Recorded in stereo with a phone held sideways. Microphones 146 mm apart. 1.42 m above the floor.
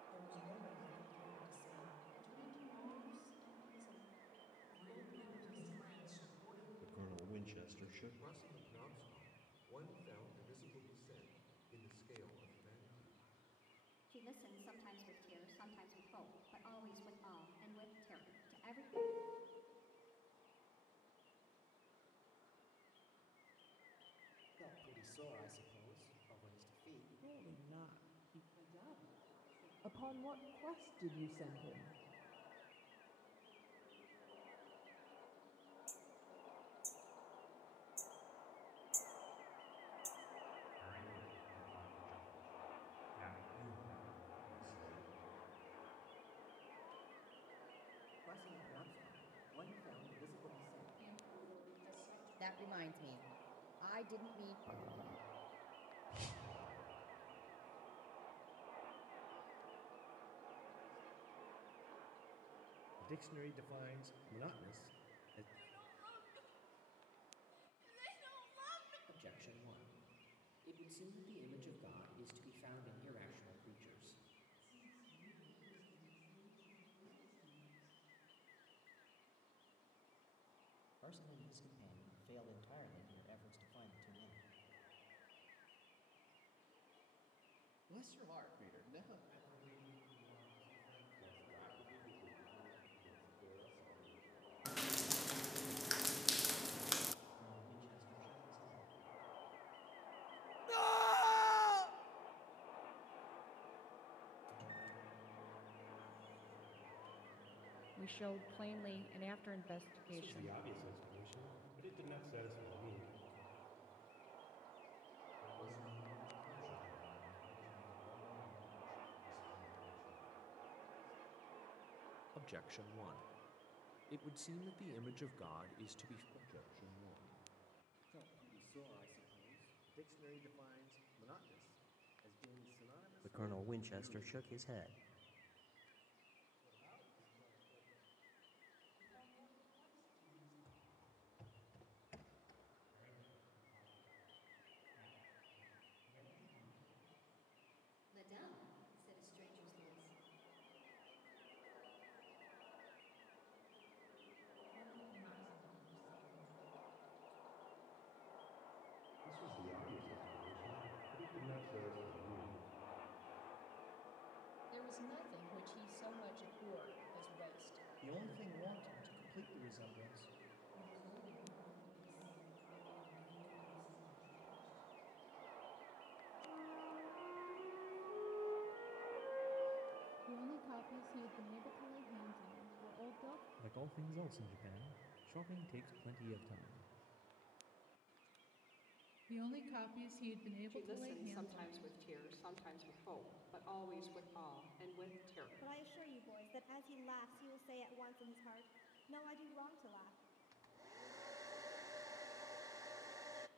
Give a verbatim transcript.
The Colonel Winchester should. Crossing the non-stop, one found divisible descent in the scale of humanity. He listened sometimes with tears, sometimes with hope, but always with awe and with terror to everything. Felt pretty sore, I suppose, over his defeat. Surely not. He went out. Upon what quest did you send him? Crossing the ground, one found visible descent. That reminds me. I didn't mean... The dictionary defines monotonous as... They don't love me. They don't love me. Objection one. It would seem that the image of God is to be found in irrational creatures. Carson and his companion failed entirely in their efforts to find the two men. Bless your heart, Peter. No. We showed plainly, and after investigation. This was the obvious explanation, but it did not satisfy me. Objection one. It would seem that the image of God is to be... Objection one. Felt pretty sore, I suppose. The dictionary defines monotonous as being synonymous... The Colonel Winchester shook his head. Madame, said a stranger's voice. This was the obvious explanation, but it did not satisfy me. There was nothing which he so much abhorred as waste. The only thing wanting to complete the resemblance he had been able to lay hands on were old Bill. Like all things else in Japan, shopping takes plenty of time. The only copies he had been able she to lay hands on. Sometimes with tears, sometimes with hope, but always with awe and with terror. But I assure you, boys, that as he laughs, he will say at once in his heart, "No, I do wrong to laugh."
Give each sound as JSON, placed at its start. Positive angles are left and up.
{"t": 0.1, "sound": "a woman speaking", "side_deg": -15, "distance_m": 6.5}
{"t": 2.1, "sound": "a woman speaking", "side_deg": -30, "distance_m": 5.0}
{"t": 4.7, "sound": "a woman speaking", "side_deg": -5, "distance_m": 9.0}
{"t": 6.8, "sound": "a man speaking", "side_deg": -60, "distance_m": 1.8}
{"t": 8.2, "sound": "a man speaking", "side_deg": 5, "distance_m": 4.5}
{"t": 14.1, "sound": "a woman speaking", "side_deg": 10, "distance_m": 3.0}
{"t": 18.9, "sound": "a piano", "side_deg": -5, "distance_m": 2.5}
{"t": 24.6, "sound": "a man speaking", "side_deg": 30, "distance_m": 2.0}
{"t": 27.2, "sound": "a woman speaking", "side_deg": -50, "distance_m": 1.2}
{"t": 28.5, "sound": "a woman speaking", "side_deg": -30, "distance_m": 2.5}
{"t": 29.8, "sound": "a woman speaking", "side_deg": -20, "distance_m": 0.8}
{"t": 35.9, "sound": "hammering", "side_deg": -45, "distance_m": 1.0}
{"t": 40.8, "sound": "a man speaking", "side_deg": -10, "distance_m": 7.5}
{"t": 43.5, "sound": "a man speaking", "side_deg": -65, "distance_m": 7.0}
{"t": 48.3, "sound": "a man speaking", "side_deg": 20, "distance_m": 2.5}
{"t": 51.0, "sound": "a woman speaking", "side_deg": -75, "distance_m": 6.5}
{"t": 52.4, "sound": "a woman speaking", "side_deg": -75, "distance_m": 1.0}
{"t": 54.7, "sound": "boiling", "side_deg": -30, "distance_m": 0.6}
{"t": 56.1, "sound": "a whoosh", "side_deg": -65, "distance_m": 2.0}
{"t": 63.0, "sound": "a man speaking", "side_deg": -75, "distance_m": 1.1}
{"t": 65.5, "sound": "crying", "side_deg": -15, "distance_m": 1.6}
{"t": 69.1, "sound": "a man speaking", "side_deg": -60, "distance_m": 3.5}
{"t": 74.5, "sound": "a woman speaking", "side_deg": -35, "distance_m": 10.0}
{"t": 81.0, "sound": "a man speaking", "side_deg": 40, "distance_m": 1.9}
{"t": 87.9, "sound": "a man speaking", "side_deg": -70, "distance_m": 2.0}
{"t": 89.3, "sound": "a man speaking", "side_deg": -90, "distance_m": 6.0}
{"t": 91.2, "sound": "a man speaking", "side_deg": -55, "distance_m": 4.5}
{"t": 94.7, "sound": "dripping", "side_deg": 0, "distance_m": 0.6}
{"t": 97.2, "sound": "a man speaking", "side_deg": -10, "distance_m": 9.0}
{"t": 100.7, "sound": "a scream", "side_deg": 25, "distance_m": 0.5}
{"t": 104.5, "sound": "a microwave", "side_deg": -40, "distance_m": 1.3}
{"t": 108.0, "sound": "a woman speaking", "side_deg": 10, "distance_m": 0.8}
{"t": 110.1, "sound": "a man speaking", "side_deg": -65, "distance_m": 3.5}
{"t": 115.4, "sound": "a man speaking", "side_deg": 0, "distance_m": 7.5}
{"t": 122.3, "sound": "a man speaking", "side_deg": 0, "distance_m": 0.7}
{"t": 126.3, "sound": "a man speaking", "side_deg": -80, "distance_m": 1.7}
{"t": 128.1, "sound": "a man speaking", "side_deg": 10, "distance_m": 2.0}
{"t": 129.9, "sound": "a man speaking", "side_deg": -20, "distance_m": 2.0}
{"t": 133.2, "sound": "a man speaking", "side_deg": -20, "distance_m": 0.7}
{"t": 136.6, "sound": "a man speaking", "side_deg": -35, "distance_m": 4.5}
{"t": 138.9, "sound": "a woman speaking", "side_deg": -5, "distance_m": 7.0}
{"t": 140.7, "sound": "running footsteps", "side_deg": -20, "distance_m": 2.0}
{"t": 142.9, "sound": "a man speaking", "side_deg": -65, "distance_m": 8.5}
{"t": 148.1, "sound": "a woman speaking", "side_deg": -85, "distance_m": 5.5}
{"t": 154.7, "sound": "a woman speaking", "side_deg": -25, "distance_m": 8.0}
{"t": 159.2, "sound": "a man speaking", "side_deg": -40, "distance_m": 3.5}
{"t": 164.7, "sound": "a woman speaking", "side_deg": 30, "distance_m": 2.0}
{"t": 168.0, "sound": "a man speaking", "side_deg": -70, "distance_m": 2.0}
{"t": 170.8, "sound": "a woman speaking", "side_deg": -30, "distance_m": 9.5}
{"t": 176.4, "sound": "a flute", "side_deg": -45, "distance_m": 7.0}
{"t": 180.3, "sound": "a woman speaking", "side_deg": -25, "distance_m": 0.6}
{"t": 183.6, "sound": "a man speaking", "side_deg": -70, "distance_m": 0.6}
{"t": 189.3, "sound": "a woman speaking", "side_deg": -85, "distance_m": 1.2}
{"t": 190.7, "sound": "a woman speaking", "side_deg": 10, "distance_m": 3.5}
{"t": 195.6, "sound": "a woman speaking", "side_deg": 50, "distance_m": 1.2}
{"t": 200.5, "sound": "a hair dryer", "side_deg": -20, "distance_m": 0.5}